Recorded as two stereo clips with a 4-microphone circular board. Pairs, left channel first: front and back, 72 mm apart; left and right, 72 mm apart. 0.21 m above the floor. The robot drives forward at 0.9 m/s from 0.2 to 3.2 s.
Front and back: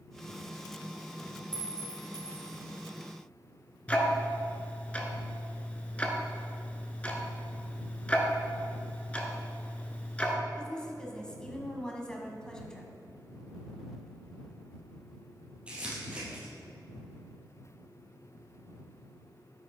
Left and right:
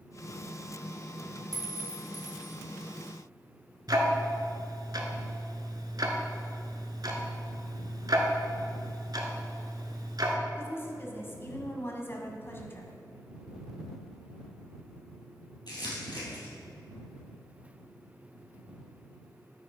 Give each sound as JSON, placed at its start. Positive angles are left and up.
{"t": 1.5, "sound": "a clink", "azimuth_deg": 180, "distance_m": 3.0}
{"t": 3.9, "sound": "ticking", "azimuth_deg": -70, "distance_m": 1.3}
{"t": 10.6, "sound": "a woman speaking", "azimuth_deg": 70, "distance_m": 1.6}
{"t": 15.7, "sound": "crumpling", "azimuth_deg": 105, "distance_m": 3.5}